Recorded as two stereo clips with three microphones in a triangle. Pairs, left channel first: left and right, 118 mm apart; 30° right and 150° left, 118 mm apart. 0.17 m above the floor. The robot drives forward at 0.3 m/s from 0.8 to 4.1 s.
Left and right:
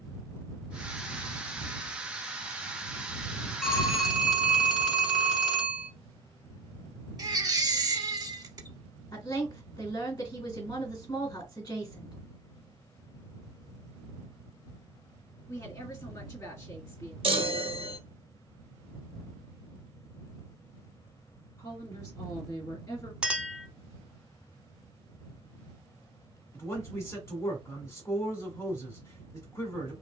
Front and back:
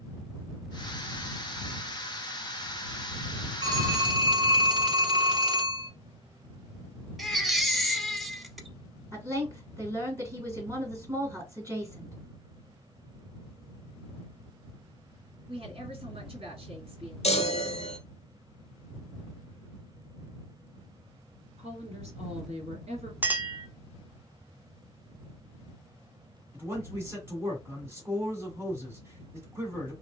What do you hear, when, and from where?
3.6 s a phone ringing: 175° right, 1.2 m
7.2 s a baby crying: 120° right, 0.7 m
9.1 s a woman speaking: 105° left, 1.8 m
15.5 s a woman speaking: 145° left, 2.5 m
17.2 s a chime: 50° right, 0.6 m
21.6 s a woman speaking: 150° left, 2 m
23.2 s a clink: 160° right, 0.8 m
26.5 s a man speaking: 110° left, 1.6 m